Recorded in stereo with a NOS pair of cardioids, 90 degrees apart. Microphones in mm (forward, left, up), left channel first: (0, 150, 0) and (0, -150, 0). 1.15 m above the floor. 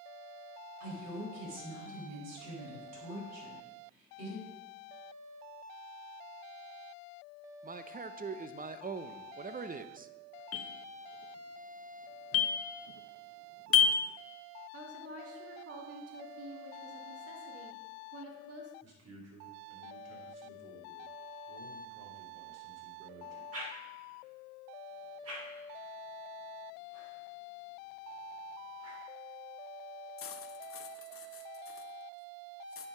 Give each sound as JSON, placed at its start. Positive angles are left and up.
{"t": 0.8, "sound": "a woman speaking", "azimuth_deg": -55, "distance_m": 4.5}
{"t": 7.6, "sound": "a man speaking", "azimuth_deg": -30, "distance_m": 0.7}
{"t": 10.5, "sound": "a bell", "azimuth_deg": 50, "distance_m": 0.9}
{"t": 14.7, "sound": "a woman speaking", "azimuth_deg": -50, "distance_m": 2.5}
{"t": 18.8, "sound": "a man speaking", "azimuth_deg": -55, "distance_m": 3.5}
{"t": 23.5, "sound": "a whoosh", "azimuth_deg": -50, "distance_m": 4.5}
{"t": 30.2, "sound": "cutlery clinking", "azimuth_deg": 50, "distance_m": 0.9}